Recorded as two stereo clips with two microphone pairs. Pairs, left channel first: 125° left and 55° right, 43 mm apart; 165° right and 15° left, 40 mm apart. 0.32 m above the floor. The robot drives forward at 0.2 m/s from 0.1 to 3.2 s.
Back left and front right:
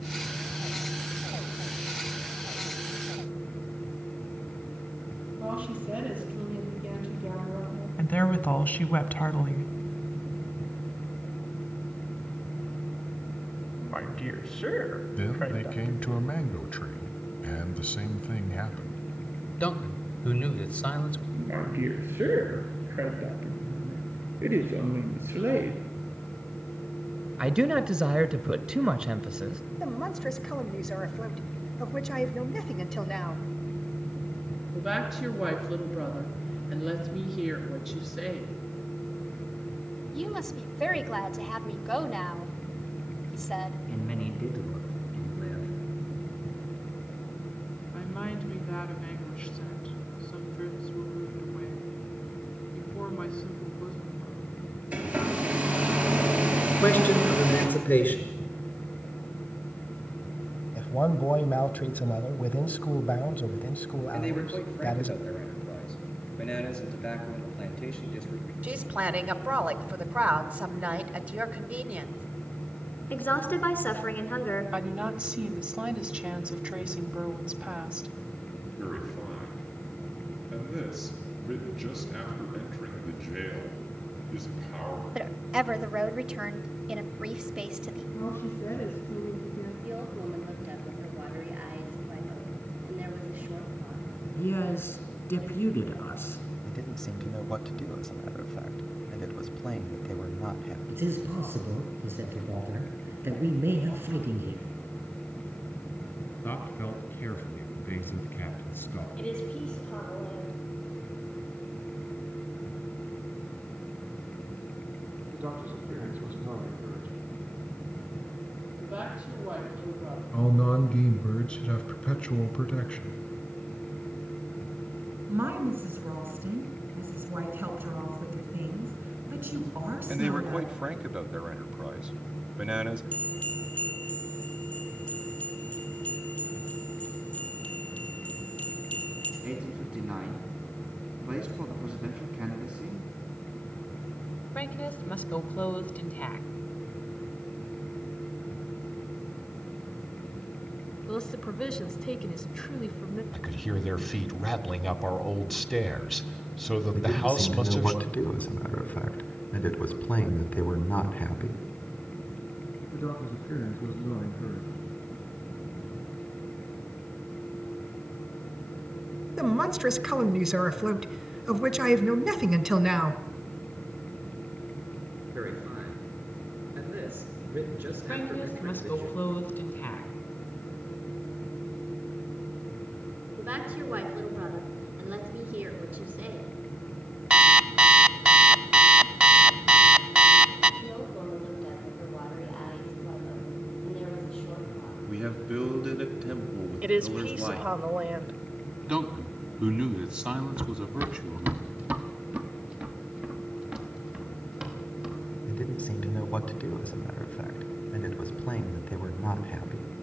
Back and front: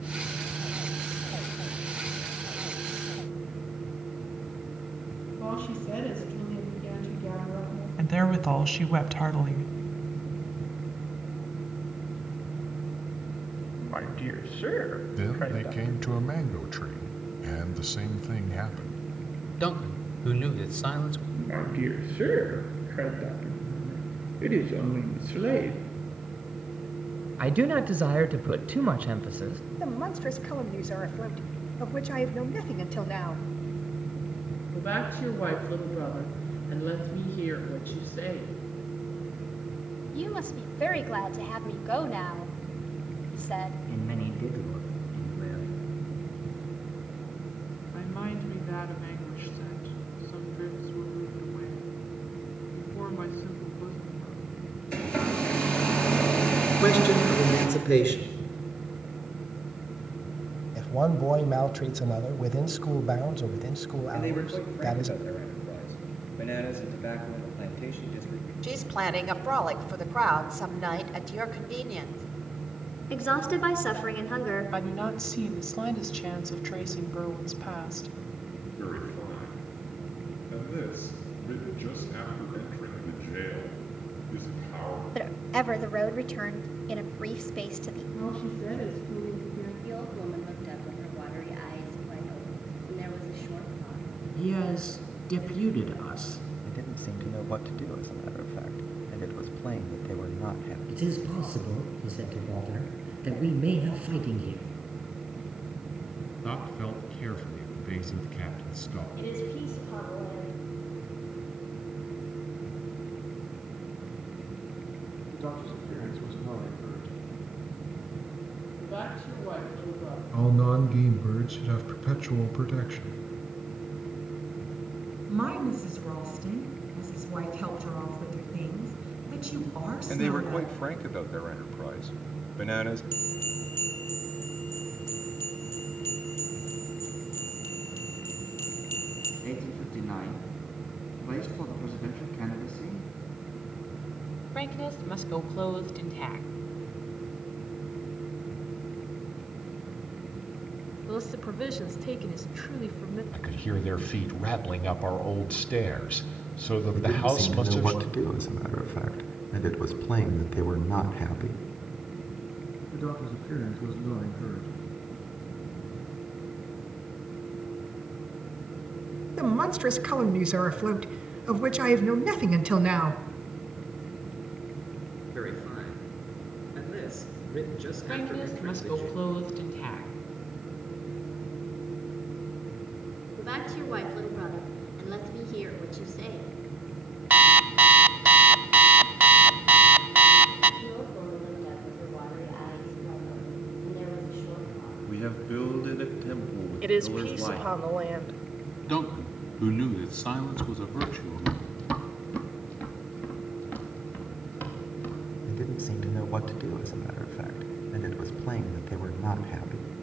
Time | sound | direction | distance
5.4 | a woman speaking | 100° right | 7.5 m
8.0 | a woman speaking | 120° left | 1.3 m
13.8 | a man speaking | 165° right | 1.9 m
15.2 | a man speaking | 125° left | 1.2 m
19.6 | a man speaking | 155° left | 1.3 m
21.3 | a man speaking | 45° right | 6 m
27.4 | a man speaking | straight ahead | 1.2 m
29.8 | a man speaking | 160° right | 1.0 m
34.7 | a woman speaking | 130° right | 5 m
40.1 | a woman speaking | 150° right | 1.7 m
43.9 | a man speaking | 160° right | 3 m
47.9 | a woman speaking | 165° right | 2.5 m
54.9 | a hair dryer | 95° right | 5 m
56.7 | a man speaking | 175° left | 5.5 m
60.8 | a man speaking | 125° left | 1.2 m
64.1 | a man speaking | 160° right | 5 m
68.6 | a woman speaking | 65° right | 1.8 m
73.1 | a woman speaking | 165° left | 3 m
74.7 | a woman speaking | 90° right | 1.6 m
78.8 | a man speaking | 130° right | 6 m
85.2 | a woman speaking | 100° right | 1.1 m
88.1 | a woman speaking | 140° left | 5.5 m
89.8 | a woman speaking | 85° right | 5 m
94.3 | a man speaking | 140° left | 4 m
96.7 | a man speaking | 155° right | 1.2 m
100.9 | a man speaking | 45° right | 7 m
106.4 | a man speaking | 135° left | 3 m
109.2 | a woman speaking | 165° right | 9 m
115.3 | a man speaking | 90° right | 9 m
118.8 | a woman speaking | 95° right | 9 m
120.3 | a man speaking | 110° left | 1.6 m
125.3 | a woman speaking | 55° right | 4 m
130.1 | a man speaking | 100° right | 1.4 m
133.1 | a bell | 175° right | 3.5 m
139.4 | a man speaking | 105° right | 2.5 m
144.6 | a woman speaking | 155° left | 1.3 m
151.1 | a woman speaking | 90° left | 1.2 m
153.3 | a man speaking | 145° right | 1.7 m
156.9 | a man speaking | 170° left | 2.5 m
162.9 | a man speaking | 135° left | 3 m
169.4 | a man speaking | 5° right | 1.5 m
175.3 | a man speaking | 75° right | 3.5 m
178.1 | a woman speaking | 160° left | 3.5 m
183.4 | a woman speaking | 75° right | 4 m
187.3 | an alarm clock | 10° right | 0.6 m
190.8 | a woman speaking | 155° right | 9 m
195.1 | a man speaking | 115° right | 3.5 m
196.8 | a woman speaking | 45° right | 1.0 m
198.9 | a man speaking | 105° right | 2 m
200.6 | running footsteps | 55° right | 1.6 m
205.5 | a man speaking | 175° left | 2.5 m